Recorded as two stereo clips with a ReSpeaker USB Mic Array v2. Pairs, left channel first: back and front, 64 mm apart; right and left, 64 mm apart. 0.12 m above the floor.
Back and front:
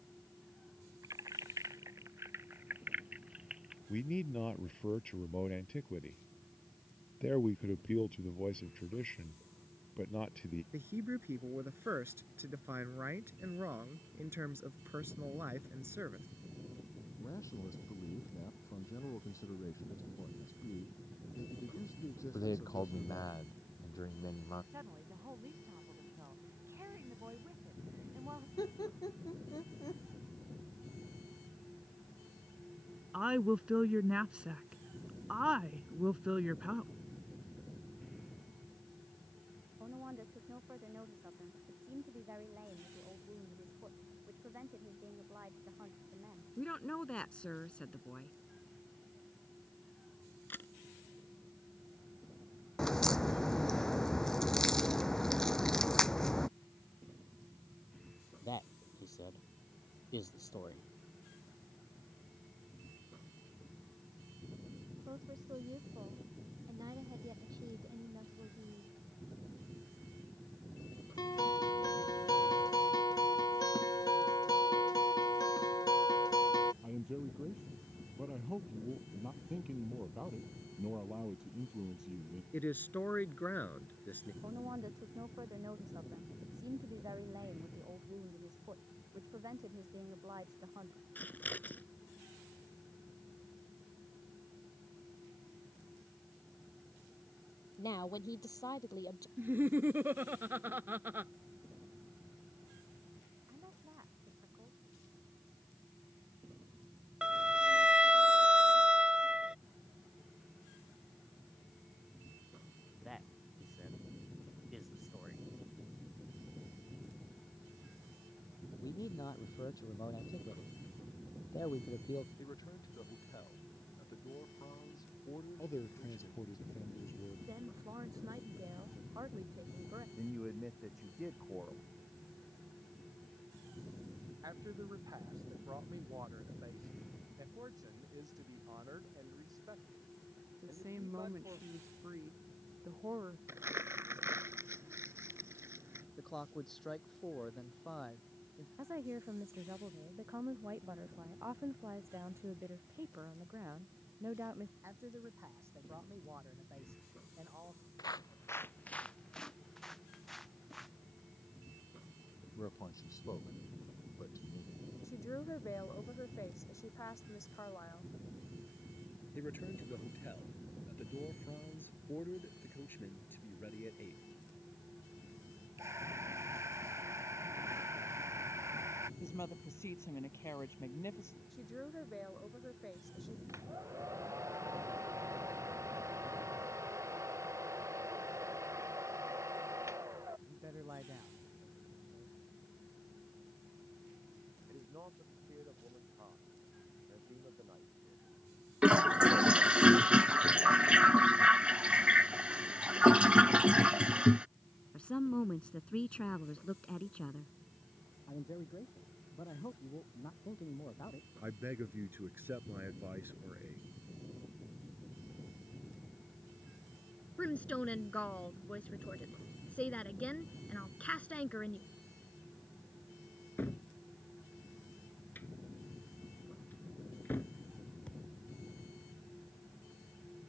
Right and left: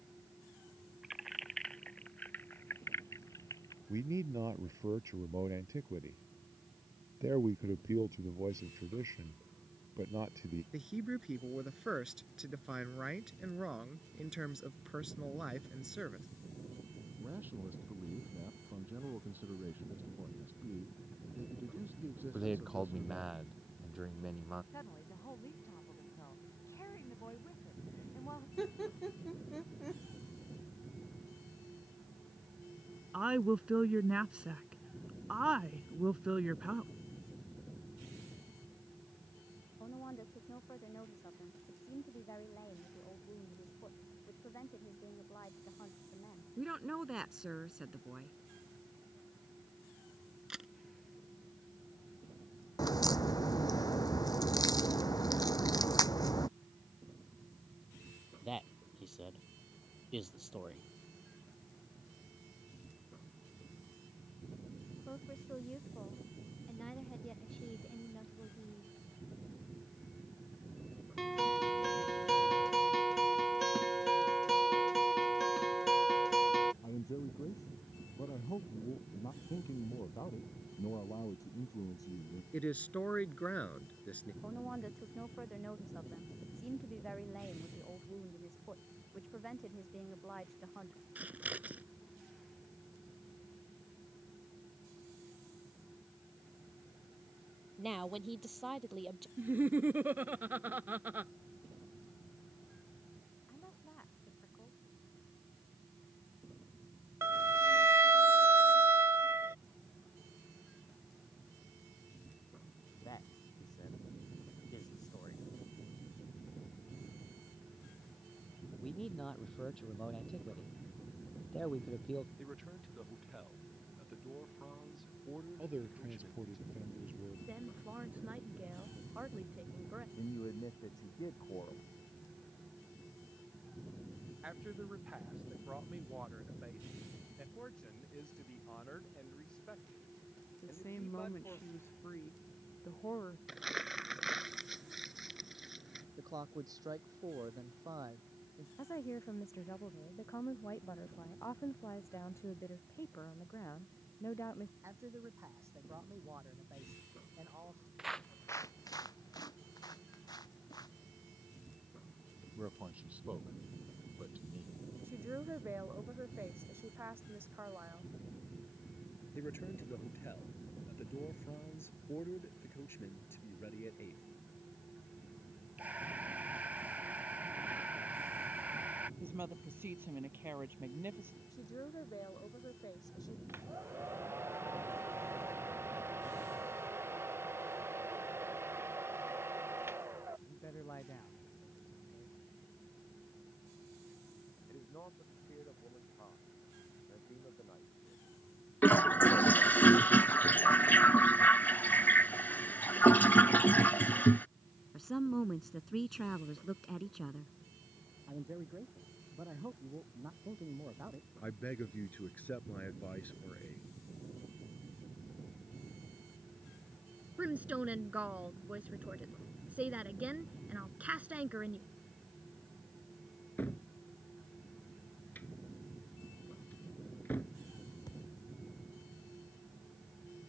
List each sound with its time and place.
1.0 s keys jangling: 5° left; by 3.8 s 80° right
3.9 s a man speaking: 105° left
10.7 s a man speaking: 10° left
17.2 s a man speaking: 145° left
22.3 s a man speaking: 170° left
24.7 s a woman speaking: 50° right
28.6 s laughter: 175° right
33.1 s a woman speaking: 45° left
39.8 s a woman speaking: 55° right
46.6 s a woman speaking: 145° left
50.5 s a camera shutter: 165° left
52.8 s a crack: 100° right
58.4 s a man speaking: 170° left
65.1 s a woman speaking: 10° right
71.2 s a guitar: straight behind
76.8 s a man speaking: 80° right
82.5 s a man speaking: 145° right
84.4 s a woman speaking: 5° right
91.2 s scissors: 135° left
97.8 s a woman speaking: straight behind
99.4 s laughter: 40° left
103.5 s a woman speaking: 30° right
107.2 s a violin: 65° left
113.0 s a man speaking: 90° right
118.8 s a man speaking: 170° right
122.4 s a man speaking: straight behind
125.6 s a man speaking: 150° left
127.5 s a woman speaking: 20° left
130.2 s a man speaking: 85° right
134.4 s a man speaking: 15° left
137.6 s a man speaking: 15° right
140.6 s a woman speaking: 40° right
143.5 s crumpling: 5° left
146.2 s a man speaking: 95° left
148.8 s a woman speaking: 50° right
154.8 s a man speaking: 45° left
158.0 s footsteps: 170° left; by 161.0 s 90° right
162.6 s a man speaking: 155° left
165.0 s a woman speaking: 140° left
169.3 s a man speaking: 130° right
175.8 s breathing: 25° left
179.2 s a woman speaking: 140° left
181.5 s a woman speaking: 95° right
183.5 s a hair dryer: 40° left
190.5 s a man speaking: 45° right
194.7 s a man speaking: 40° right
198.8 s a toilet flushing: 60° right
204.9 s a woman speaking: 170° right
208.3 s a man speaking: 150° left
211.4 s a man speaking: 35° right
217.4 s a woman speaking: 130° left
223.6 s a cupboard door: 140° right
228.1 s a thud: 110° right